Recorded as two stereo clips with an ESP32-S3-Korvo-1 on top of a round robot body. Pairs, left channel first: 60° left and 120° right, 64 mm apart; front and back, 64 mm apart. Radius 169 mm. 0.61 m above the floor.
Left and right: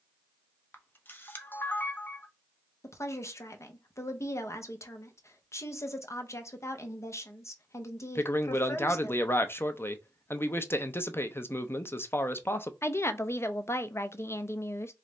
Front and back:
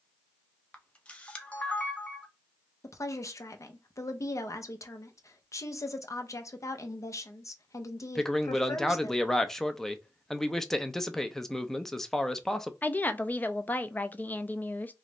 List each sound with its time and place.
0.7 s a camera shutter: 50° left, 1.1 m
2.8 s a woman speaking: 25° left, 0.9 m
8.2 s a man speaking: 80° left, 0.7 m
12.8 s a woman speaking: 50° left, 0.7 m